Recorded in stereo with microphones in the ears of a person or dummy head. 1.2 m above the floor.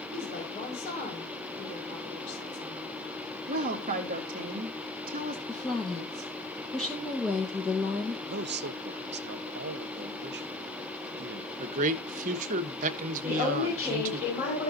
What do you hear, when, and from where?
0.1 s a woman speaking: 45° left (ahead or behind), 4 m
3.5 s a woman speaking: 50° right (ahead or behind), 1.8 m
5.5 s a woman speaking: 10° left (ahead or behind), 1.1 m
8.3 s a man speaking: 45° right (ahead or behind), 0.6 m
11.6 s a man speaking: 40° right (ahead or behind), 1.0 m
13.2 s a woman speaking: 40° left (ahead or behind), 4.5 m